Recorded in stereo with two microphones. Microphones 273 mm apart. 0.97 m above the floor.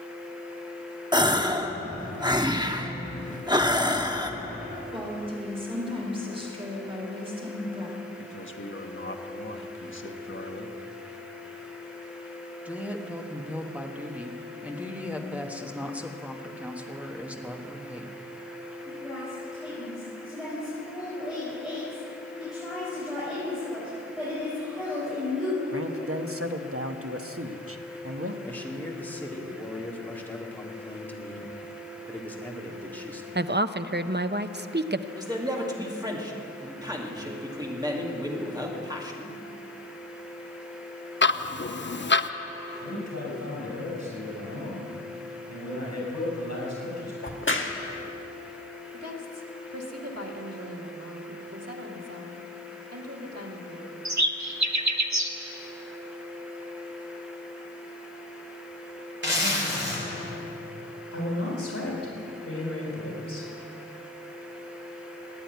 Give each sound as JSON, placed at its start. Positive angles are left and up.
{"t": 1.1, "sound": "a gasp", "side_deg": -15, "distance_m": 0.8}
{"t": 4.9, "sound": "a woman speaking", "side_deg": -20, "distance_m": 4.0}
{"t": 8.2, "sound": "a man speaking", "side_deg": 45, "distance_m": 1.3}
{"t": 12.7, "sound": "a woman speaking", "side_deg": -5, "distance_m": 1.4}
{"t": 18.9, "sound": "a woman speaking", "side_deg": 0, "distance_m": 5.0}
{"t": 25.7, "sound": "a man speaking", "side_deg": -55, "distance_m": 1.0}
{"t": 28.4, "sound": "a man speaking", "side_deg": 5, "distance_m": 1.9}
{"t": 33.4, "sound": "a woman speaking", "side_deg": -40, "distance_m": 0.5}
{"t": 35.2, "sound": "a man speaking", "side_deg": -15, "distance_m": 2.5}
{"t": 41.2, "sound": "ticking", "side_deg": 40, "distance_m": 0.6}
{"t": 42.8, "sound": "a man speaking", "side_deg": 80, "distance_m": 6.5}
{"t": 47.2, "sound": "a crack", "side_deg": 45, "distance_m": 1.4}
{"t": 48.9, "sound": "a woman speaking", "side_deg": -65, "distance_m": 2.0}
{"t": 54.0, "sound": "a bird", "side_deg": -85, "distance_m": 1.0}
{"t": 59.2, "sound": "a zipper", "side_deg": -45, "distance_m": 4.0}
{"t": 61.1, "sound": "a woman speaking", "side_deg": 60, "distance_m": 4.0}